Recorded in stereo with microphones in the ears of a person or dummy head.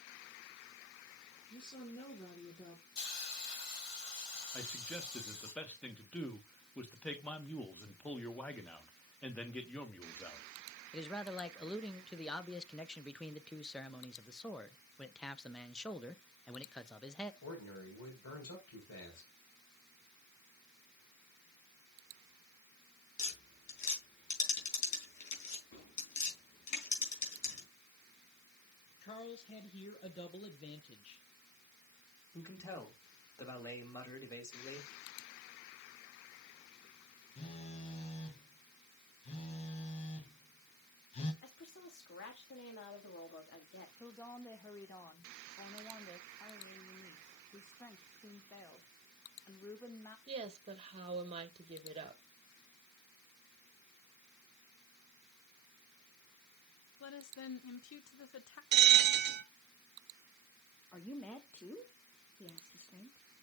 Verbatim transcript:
Your son knows how to adopt. I suggested that the best thing to do was to take my mules and pull your wagon out, and then get your mules out. It is rather like alluding to the obvious connection between the two ceremonies of the sword, when it taps a man's shoulder, and when it cuts off his head. Ordinary wood burns up too fast. Charles had here a double advantage. Who can tell? The valet muttered evasively. As Priscilla scratched the name out of the rollbook again. Till dawn they hurried on. Oh, no wonder, tiring and weak, whose strength soon failed. And Reuben ma- Yes, but how am I to give it up? Let us then impute to this attack. Are you mad too? He asked his strength.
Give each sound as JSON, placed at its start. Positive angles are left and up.
{"t": 1.5, "sound": "a woman speaking", "side_deg": 30, "distance_m": 1.8}
{"t": 3.0, "sound": "a hiss", "side_deg": 60, "distance_m": 5.5}
{"t": 4.5, "sound": "a man speaking", "side_deg": 10, "distance_m": 1.3}
{"t": 10.9, "sound": "a man speaking", "side_deg": 5, "distance_m": 0.8}
{"t": 17.4, "sound": "a man speaking", "side_deg": 85, "distance_m": 4.5}
{"t": 23.2, "sound": "tapping", "side_deg": 45, "distance_m": 4.0}
{"t": 29.0, "sound": "a man speaking", "side_deg": 35, "distance_m": 0.9}
{"t": 32.3, "sound": "a man speaking", "side_deg": 20, "distance_m": 2.0}
{"t": 37.4, "sound": "a phone buzzing", "side_deg": 35, "distance_m": 1.4}
{"t": 41.4, "sound": "a woman speaking", "side_deg": 65, "distance_m": 2.0}
{"t": 44.0, "sound": "a woman speaking", "side_deg": 15, "distance_m": 1.5}
{"t": 50.3, "sound": "a woman speaking", "side_deg": -30, "distance_m": 1.5}
{"t": 57.0, "sound": "a woman speaking", "side_deg": 80, "distance_m": 0.7}
{"t": 58.7, "sound": "a bell", "side_deg": -45, "distance_m": 0.5}
{"t": 60.9, "sound": "a woman speaking", "side_deg": 10, "distance_m": 0.9}